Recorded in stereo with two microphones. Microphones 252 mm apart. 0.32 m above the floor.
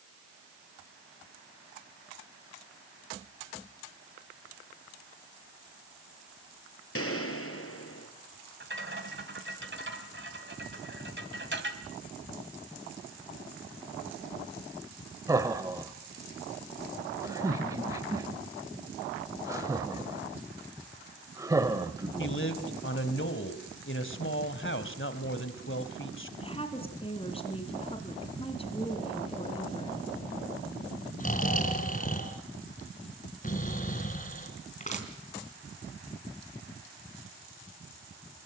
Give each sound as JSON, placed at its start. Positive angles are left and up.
{"t": 7.0, "sound": "a gunshot", "side_deg": 60, "distance_m": 2.5}
{"t": 8.6, "sound": "a rattle", "side_deg": -50, "distance_m": 1.9}
{"t": 15.3, "sound": "laughter", "side_deg": -15, "distance_m": 1.2}
{"t": 22.2, "sound": "a man speaking", "side_deg": 50, "distance_m": 1.9}
{"t": 26.4, "sound": "a woman speaking", "side_deg": 20, "distance_m": 3.0}
{"t": 31.2, "sound": "snoring", "side_deg": 30, "distance_m": 2.5}
{"t": 34.8, "sound": "crushing", "side_deg": 30, "distance_m": 3.5}